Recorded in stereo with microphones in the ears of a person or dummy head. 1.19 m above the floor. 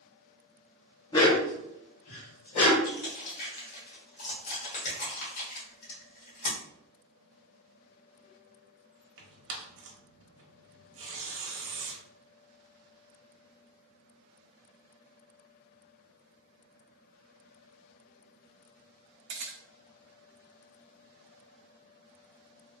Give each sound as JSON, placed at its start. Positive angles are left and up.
{"t": 1.1, "sound": "a dog barking", "side_deg": 35, "distance_m": 1.4}
{"t": 2.9, "sound": "crushing", "side_deg": 50, "distance_m": 1.4}
{"t": 9.2, "sound": "tearing paper", "side_deg": -80, "distance_m": 1.0}
{"t": 19.3, "sound": "a camera shutter", "side_deg": -45, "distance_m": 0.6}